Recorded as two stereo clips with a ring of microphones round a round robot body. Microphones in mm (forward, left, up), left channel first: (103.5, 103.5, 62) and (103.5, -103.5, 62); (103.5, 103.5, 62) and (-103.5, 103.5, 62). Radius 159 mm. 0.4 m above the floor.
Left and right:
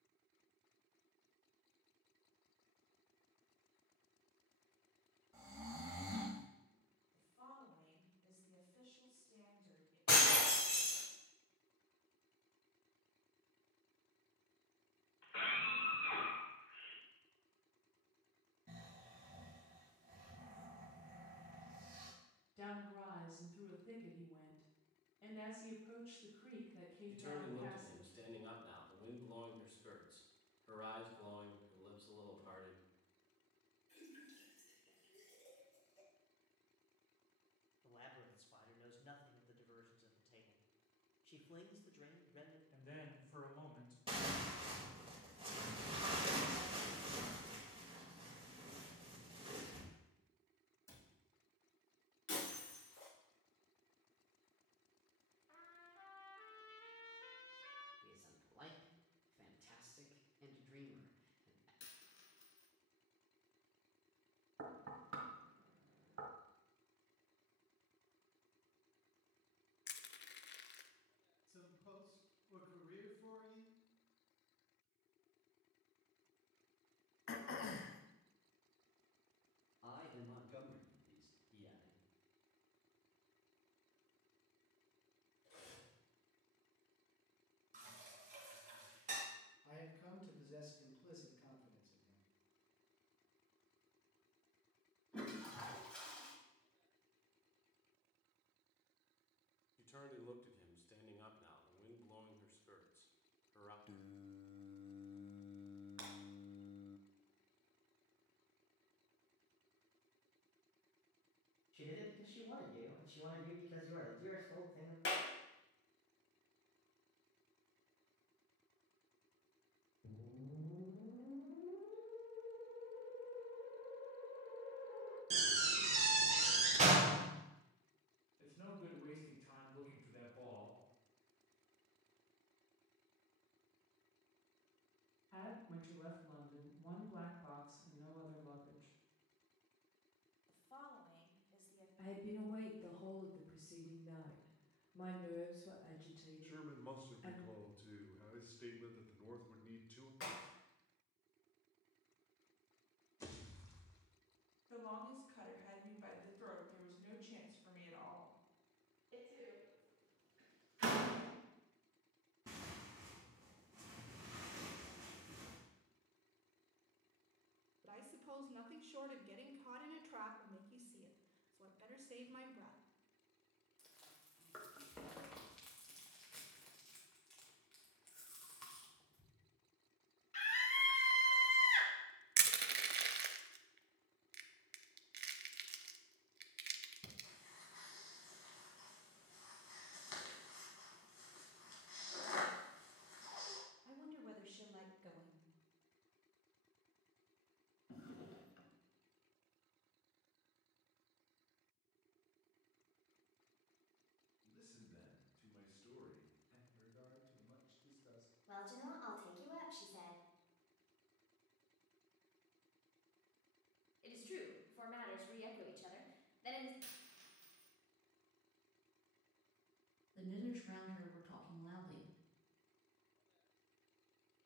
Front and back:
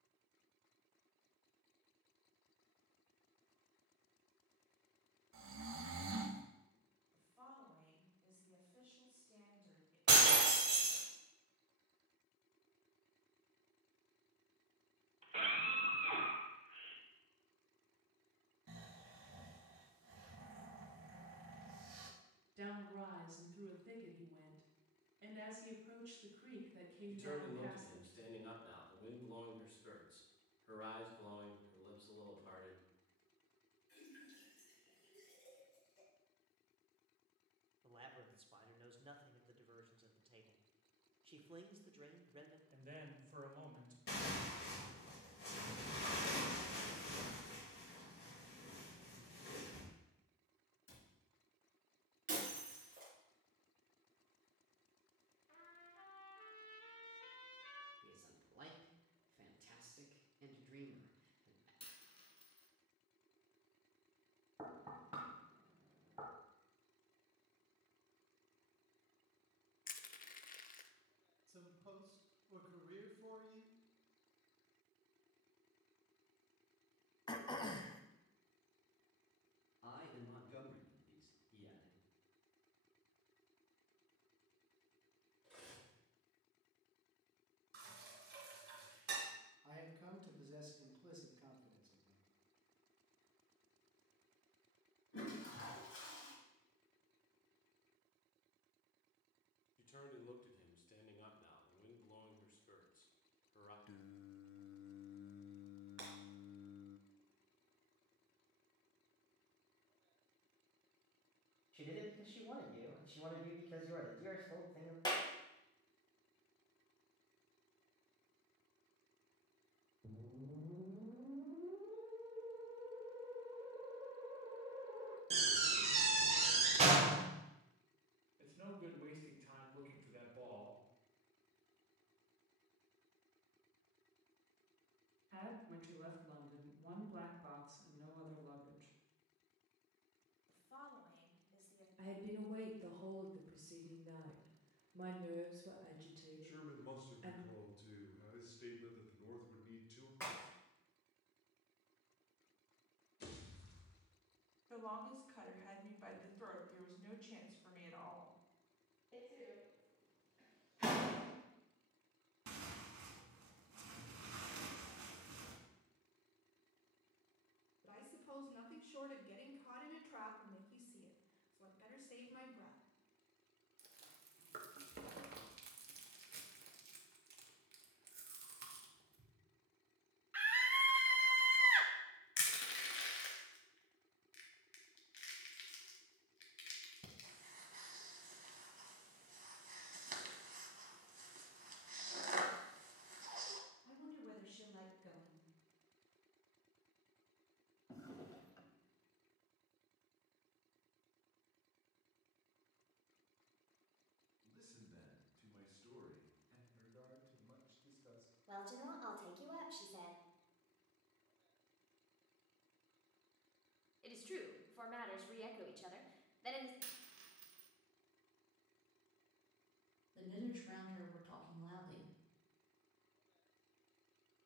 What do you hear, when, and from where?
5.3 s snoring: 165° right, 0.8 m
7.1 s a woman speaking: 95° left, 4 m
10.1 s breaking glass: 145° left, 2.5 m
15.2 s a scream: 125° left, 3 m
18.7 s snoring: 150° right, 0.8 m
22.6 s a woman speaking: 155° left, 2.5 m
27.1 s a man speaking: 25° left, 4 m
33.9 s a splash: 35° left, 4 m
37.8 s a man speaking: 135° left, 1.2 m
42.7 s a man speaking: 135° left, 1.8 m
44.1 s tearing paper: 30° right, 2 m
50.9 s a cupboard door: 15° left, 3 m
52.3 s breaking glass: 130° left, 2.5 m
55.5 s a trumpet: 30° left, 1.7 m
58.0 s a man speaking: 170° right, 1.0 m
61.8 s a dropped coin: 65° left, 1.3 m
64.6 s knocking: 100° right, 1.6 m
69.9 s crushing: 50° left, 0.6 m
71.5 s a man speaking: 120° left, 2.5 m
77.3 s throat clearing: 70° left, 0.8 m
79.8 s a man speaking: 45° left, 3.5 m
85.4 s cutlery clinking: 85° left, 4 m
87.7 s dishes clattering: 145° right, 1.3 m
89.6 s a man speaking: 115° left, 3 m
95.1 s a toilet flushing: 5° left, 2.5 m
99.8 s a man speaking: 15° left, 1.3 m
103.9 s singing: 25° left, 0.6 m
106.0 s breaking glass: 130° right, 1.2 m
111.7 s a man speaking: 80° left, 2 m
115.0 s a clap: 70° left, 2 m
120.0 s a whoosh: 110° left, 1.7 m
125.3 s a door slam: 135° right, 0.8 m
128.4 s a man speaking: 145° left, 2.5 m
135.3 s a woman speaking: 160° left, 2.5 m
140.5 s a woman speaking: 25° left, 2 m
142.0 s a woman speaking: 140° left, 1.6 m
146.4 s a man speaking: 10° left, 1.6 m
150.2 s a crack: 80° left, 4 m
153.2 s a pop: 20° left, 1.6 m
154.7 s a woman speaking: 85° left, 4 m
159.1 s a door slam: 90° right, 2.0 m
162.5 s tearing paper: 170° right, 0.9 m
167.8 s a woman speaking: 40° right, 1.4 m
173.8 s chewing: 175° left, 1.1 m
180.3 s a scream: 105° left, 1.1 m
182.4 s crushing: 45° right, 0.6 m
187.0 s breathing: 130° left, 1.3 m
193.8 s a woman speaking: 35° right, 2 m
197.9 s a drawer: 75° left, 1.2 m
204.4 s a man speaking: 105° left, 3.5 m
206.7 s a man speaking: 100° left, 4 m
208.5 s a woman speaking: 120° left, 2.5 m
214.0 s a woman speaking: 85° left, 1.3 m
216.8 s a dropped coin: 150° right, 0.6 m
220.2 s a woman speaking: 65° left, 4 m